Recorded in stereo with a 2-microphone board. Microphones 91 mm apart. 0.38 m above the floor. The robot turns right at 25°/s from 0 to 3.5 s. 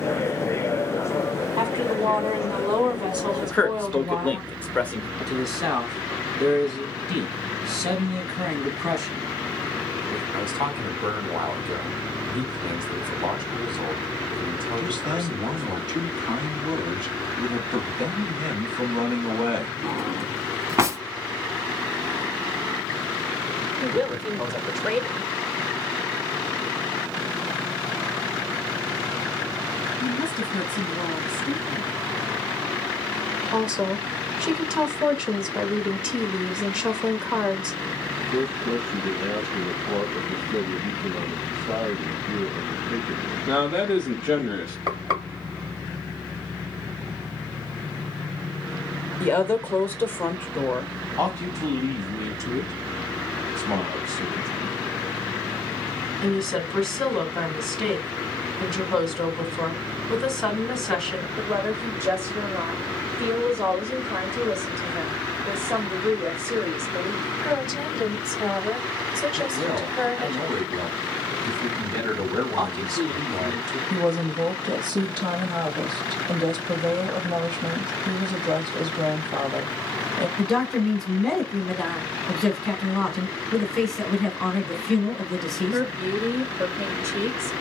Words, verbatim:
After the water in the lower vessel has boiled a while, link expressing to the south, there is a deep, suddenly occurring depression. I was talking to Bern a while ago. He claims that it's a logical result of an intelligent person. One or two kind words would have prevented him from running away. He will if he knows I've betrayed him. He must have heard some wild sleeping. Also, she could tell fortunes by reading tea leaves and shuffling cards. The first question to ask in the part of the study of economic society here undertaken. Now that isn't generous. The other closed the front door. Ought you to lead me to it? Smiled Susan. And you said Priscilla by mistake, interposed Oglethorpe, with a sudden accession. But whether he jested or not, Theo was always inclined to listen to him, with some degree of serious belief. Her attendants, however, suggested well, to her that... I know it will. If we can get her to wear one of these. He was invoked at seed time and harvest, and as purveyor of nourishment, he was addressed as grandfather. The doctor means medically, madame, observed Captain Lawton, with a face that would have honored the funeral of the deceased. Her beauty, her pink cheeks,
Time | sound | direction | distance
1.6 | a woman speaking | 105° right | 3.5 m
3.4 | a man speaking | 15° left (ahead or behind) | 0.8 m
5.2 | a man speaking | 40° right (ahead or behind) | 3 m
10.3 | a man speaking | 65° right (ahead or behind) | 3 m
14.8 | a man speaking | 60° right (ahead or behind) | 2.5 m
19.8 | a drawer | 35° right (ahead or behind) | 1.0 m
23.8 | a woman speaking | centre (ahead or behind) | 0.9 m
30.0 | a woman speaking | 55° left (ahead or behind) | 1.7 m
33.5 | a woman speaking | 10° right (ahead or behind) | 1.2 m
38.2 | a man speaking | 40° right (ahead or behind) | 2.5 m
43.5 | a man speaking | 15° right (ahead or behind) | 1.6 m
44.9 | frying | 50° right (ahead or behind) | 1.7 m
49.2 | a woman speaking | 20° left (ahead or behind) | 0.9 m
51.2 | a man speaking | 40° right (ahead or behind) | 1.8 m
56.2 | a woman speaking | centre (ahead or behind) | 2.5 m
61.4 | a woman speaking | 30° right (ahead or behind) | 1.1 m
67.4 | a woman speaking | 10° right (ahead or behind) | 1.5 m
69.4 | a man speaking | 45° right (ahead or behind) | 2.5 m
72.6 | a man speaking | 55° right (ahead or behind) | 3.5 m
73.9 | a woman speaking | 60° right (ahead or behind) | 1.7 m
80.4 | a woman speaking | 5° left (ahead or behind) | 1.2 m
85.7 | a woman speaking | 30° right (ahead or behind) | 0.9 m